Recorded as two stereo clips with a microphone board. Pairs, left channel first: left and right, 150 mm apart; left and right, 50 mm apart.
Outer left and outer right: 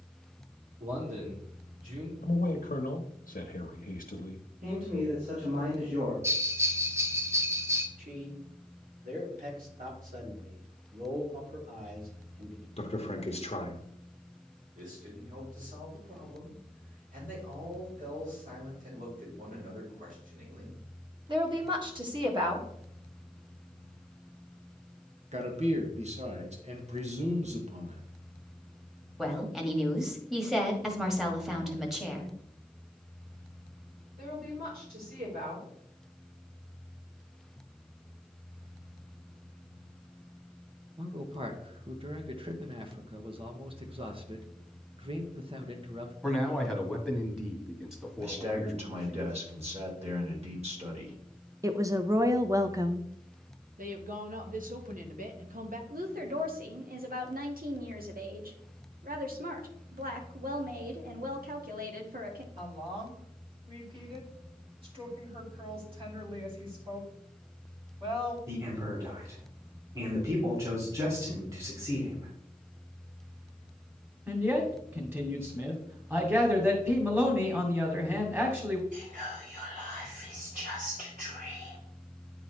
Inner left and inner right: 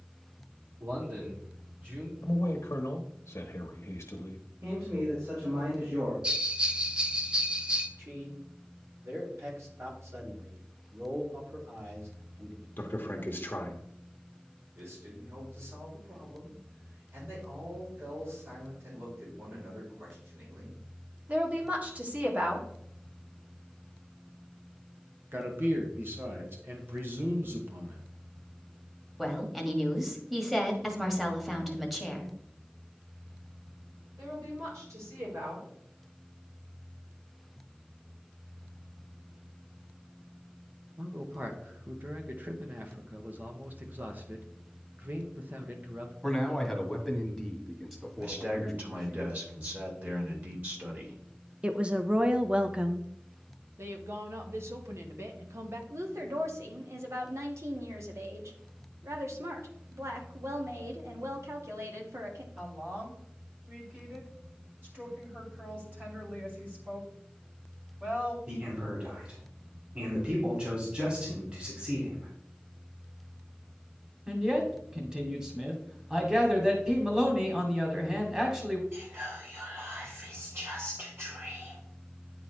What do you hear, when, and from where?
0.8 s a man speaking: 65° right (ahead or behind), 2 m
2.2 s a man speaking: 75° left (ahead or behind), 1.0 m
4.6 s a man speaking: 75° right (ahead or behind), 3.5 m
6.2 s a bell: 15° right (ahead or behind), 0.6 m
8.0 s a man speaking: 65° right (ahead or behind), 2.5 m
12.8 s a man speaking: 45° left (ahead or behind), 1.0 m
14.8 s a man speaking: 65° right (ahead or behind), 3.5 m
21.3 s a woman speaking: 30° right (ahead or behind), 1.5 m
25.3 s a man speaking: 50° right (ahead or behind), 1.3 m
29.2 s a woman speaking: 5° right (ahead or behind), 1.5 m
34.2 s a woman speaking: 85° right, 4 m
41.0 s a man speaking: 35° right (ahead or behind), 1.0 m
46.2 s a man speaking: centre (ahead or behind), 1.6 m
48.2 s a man speaking: 45° right (ahead or behind), 2.5 m
51.6 s a woman speaking: 20° right (ahead or behind), 0.5 m
53.8 s a woman speaking: 65° right (ahead or behind), 1.2 m
55.9 s a woman speaking: 75° right (ahead or behind), 1.4 m
62.6 s a woman speaking: 35° right (ahead or behind), 2.5 m
68.5 s a man speaking: 35° right (ahead or behind), 2.5 m
74.3 s a man speaking: 15° right (ahead or behind), 2 m
78.9 s whispering: 70° right (ahead or behind), 2.5 m